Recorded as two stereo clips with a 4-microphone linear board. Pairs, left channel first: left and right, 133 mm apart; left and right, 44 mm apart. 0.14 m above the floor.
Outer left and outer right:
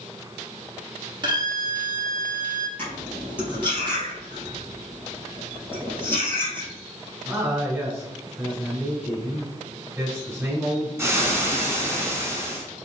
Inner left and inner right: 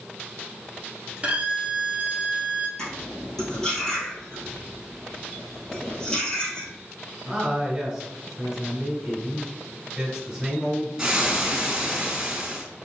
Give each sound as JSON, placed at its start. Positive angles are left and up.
{"t": 1.2, "sound": "a violin", "side_deg": -35, "distance_m": 0.8}
{"t": 2.8, "sound": "cutlery clinking", "side_deg": 15, "distance_m": 2.0}
{"t": 7.3, "sound": "a man speaking", "side_deg": -15, "distance_m": 1.5}
{"t": 11.0, "sound": "frying", "side_deg": -20, "distance_m": 1.2}